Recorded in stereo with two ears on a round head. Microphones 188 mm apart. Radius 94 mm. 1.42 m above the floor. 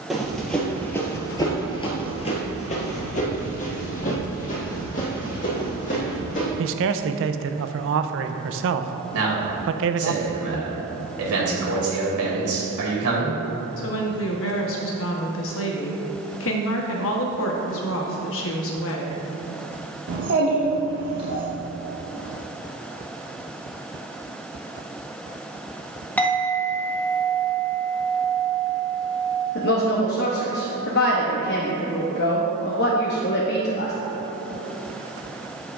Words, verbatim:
He scarcely tasted of her offering herself, but gave it up. Advancing towards the other bandits, are you coming? So when Cleobaris was gone with this lady, King Mark and all the court was wroth that she was away. The most noble sorcerers, provided the king will go, of what use will they be to us?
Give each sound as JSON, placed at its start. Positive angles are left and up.
{"t": 0.1, "sound": "running footsteps", "side_deg": 0, "distance_m": 1.8}
{"t": 6.6, "sound": "a man speaking", "side_deg": -60, "distance_m": 0.5}
{"t": 9.1, "sound": "a man speaking", "side_deg": -80, "distance_m": 2.5}
{"t": 13.8, "sound": "a woman speaking", "side_deg": 65, "distance_m": 1.2}
{"t": 20.1, "sound": "a child speaking", "side_deg": -75, "distance_m": 1.2}
{"t": 26.2, "sound": "a clink", "side_deg": 10, "distance_m": 1.5}
{"t": 29.6, "sound": "a woman speaking", "side_deg": 50, "distance_m": 0.9}